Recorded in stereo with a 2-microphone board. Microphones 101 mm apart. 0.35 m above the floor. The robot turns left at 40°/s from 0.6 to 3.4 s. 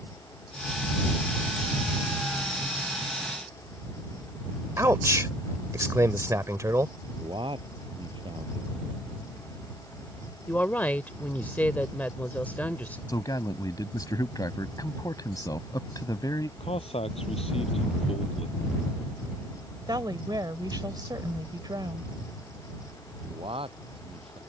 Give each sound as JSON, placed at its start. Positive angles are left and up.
{"t": 4.8, "sound": "a man speaking", "side_deg": -30}
{"t": 7.2, "sound": "a man speaking", "side_deg": -50}
{"t": 10.5, "sound": "a woman speaking", "side_deg": 15}
{"t": 13.1, "sound": "a man speaking", "side_deg": 35}
{"t": 16.6, "sound": "a man speaking", "side_deg": 70}
{"t": 19.9, "sound": "a woman speaking", "side_deg": -40}
{"t": 23.3, "sound": "a man speaking", "side_deg": -60}